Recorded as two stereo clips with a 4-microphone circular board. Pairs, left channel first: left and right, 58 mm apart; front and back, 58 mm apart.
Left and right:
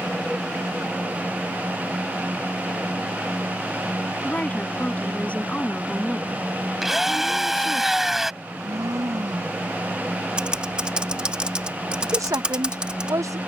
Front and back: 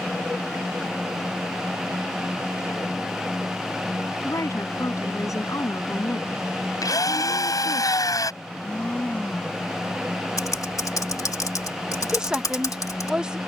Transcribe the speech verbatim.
Writer Copeland is an honorable member. The second was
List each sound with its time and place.
4.2 s a woman speaking: 30° left; by 7.8 s 20° left
6.8 s a drill: 5° right
8.4 s a blender: 75° right
10.4 s typing on a keyboard: 20° right
12.1 s a woman speaking: 105° right